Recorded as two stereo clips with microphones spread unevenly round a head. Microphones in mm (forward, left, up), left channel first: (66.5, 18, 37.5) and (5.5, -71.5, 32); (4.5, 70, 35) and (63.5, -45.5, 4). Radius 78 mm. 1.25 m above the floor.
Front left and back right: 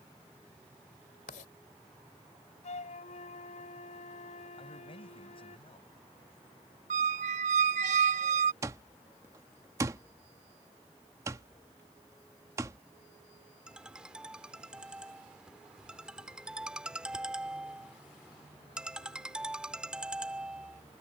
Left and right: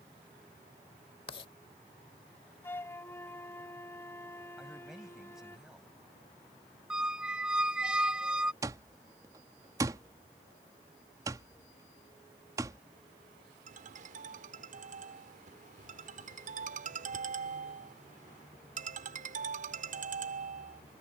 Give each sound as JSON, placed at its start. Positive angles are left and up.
{"t": 1.3, "sound": "writing", "azimuth_deg": 80}
{"t": 2.6, "sound": "a flute", "azimuth_deg": 45}
{"t": 4.6, "sound": "a man speaking", "azimuth_deg": 25}
{"t": 6.9, "sound": "a squeak", "azimuth_deg": -150}
{"t": 8.6, "sound": "an alarm clock", "azimuth_deg": -130}
{"t": 13.7, "sound": "a ringtone", "azimuth_deg": -40}